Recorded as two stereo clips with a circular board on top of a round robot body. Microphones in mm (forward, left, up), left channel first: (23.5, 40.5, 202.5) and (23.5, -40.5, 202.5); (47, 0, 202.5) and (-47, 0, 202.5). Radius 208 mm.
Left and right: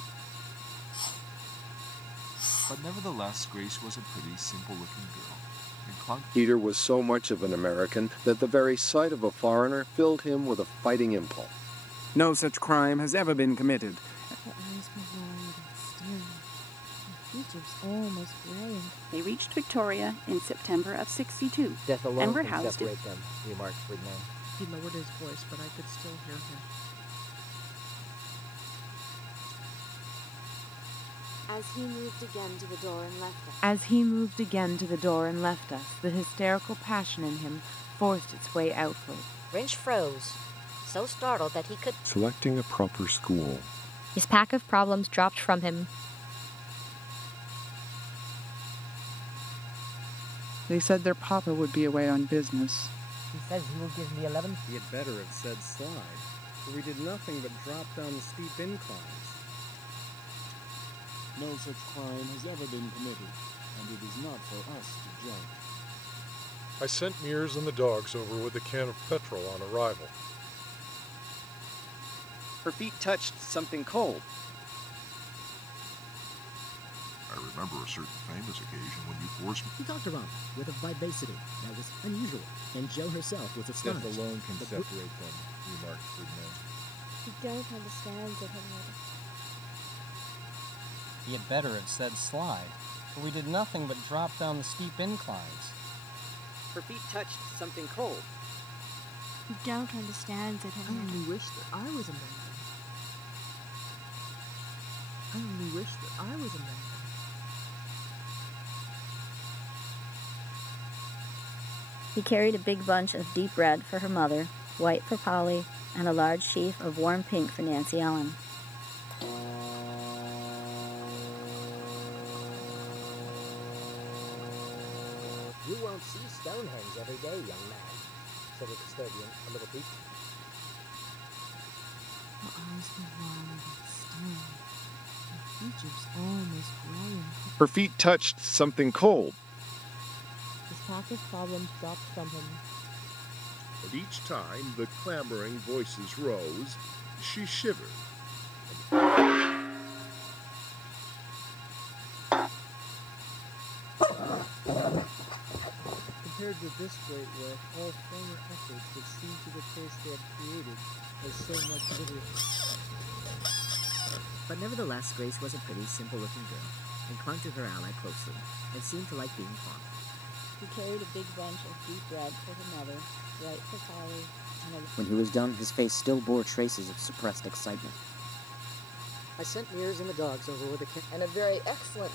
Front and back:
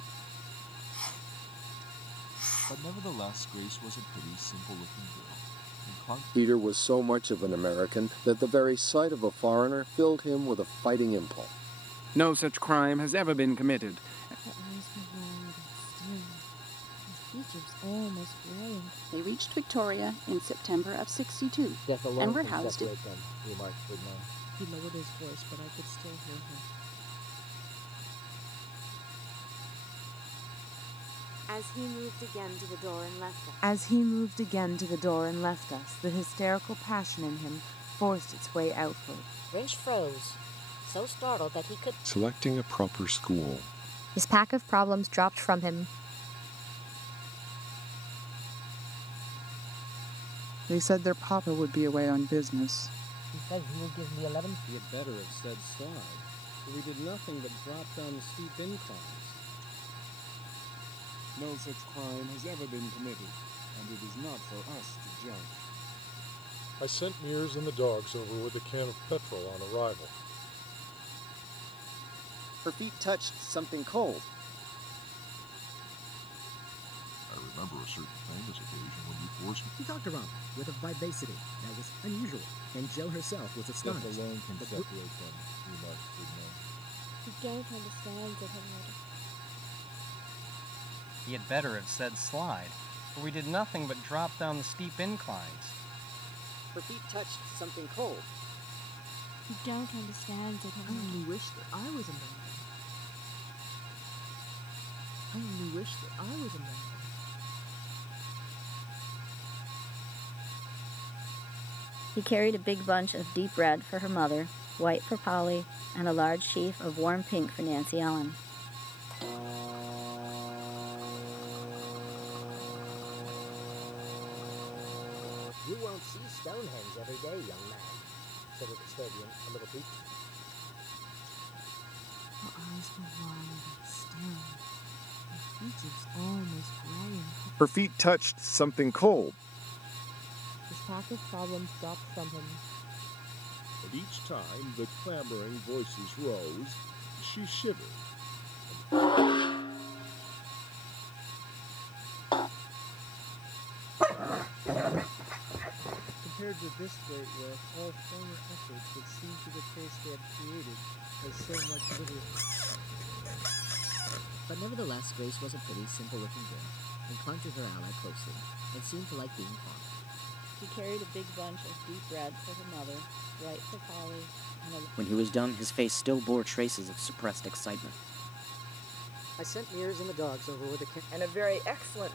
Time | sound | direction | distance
0.9 | a whoosh | 75° left | ?
2.7 | a man speaking | 5° right | ?
6.3 | a man speaking | 165° right | ?
12.2 | a man speaking | 120° left | ?
14.4 | a woman speaking | 45° left | ?
19.1 | a woman speaking | 145° right | ?
21.9 | a man speaking | 10° right | ?
24.6 | a woman speaking | 170° left | ?
31.5 | a woman speaking | 115° left | ?
33.6 | a woman speaking | 25° left | ?
39.5 | a woman speaking | 10° left | ?
42.0 | a man speaking | 75° left | ?
44.2 | a woman speaking | 155° left | ?
50.7 | a woman speaking | 155° right | ?
53.3 | a man speaking | 30° right | ?
54.7 | a man speaking | 30° left | ?
61.4 | a man speaking | 120° left | ?
66.8 | a man speaking | 5° left | ?
72.7 | a man speaking | 170° left | ?
77.3 | a man speaking | straight ahead | ?
79.8 | a man speaking | 60° left | ?
83.8 | a man speaking | 5° right | ?
87.3 | a woman speaking | 150° right | ?
91.3 | a man speaking | 100° right | ?
96.8 | a man speaking | 165° right | ?
99.5 | a woman speaking | 5° right | ?
100.8 | a woman speaking | 50° left | ?
105.3 | a woman speaking | 150° right | ?
112.2 | a woman speaking | 55° left | ?
119.1 | a microwave | 95° left | ?
125.6 | a man speaking | 50° left | ?
132.4 | a woman speaking | 60° right | ?
137.6 | a man speaking | 20° right | ?
140.7 | a woman speaking | 130° left | ?
143.8 | a man speaking | straight ahead | ?
148.9 | dishes clattering | 15° right | ?
154.0 | a dog barking | 100° left | ?
156.2 | a man speaking | 55° left | ?
161.2 | a squeak | 65° left | ?
164.5 | a man speaking | 30° left | ?
170.6 | a woman speaking | 100° left | ?
175.0 | a man speaking | 90° left | ?
179.4 | a man speaking | 50° left | ?
181.1 | a woman speaking | 110° left | ?